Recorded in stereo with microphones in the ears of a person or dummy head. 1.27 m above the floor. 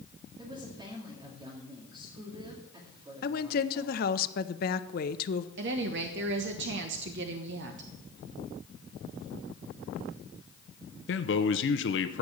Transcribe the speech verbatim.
There was a family of young minks who lived at the foot of the I went into the house by the back way to... A... At any rate, there is a chance to get him yet. Kenbo is usually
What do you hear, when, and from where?
0.4 s a woman speaking: 20° right (ahead or behind), 2.5 m
3.2 s a woman speaking: 50° left (ahead or behind), 0.8 m
5.6 s a woman speaking: 55° right (ahead or behind), 1.4 m
11.1 s a man speaking: 55° left (ahead or behind), 0.8 m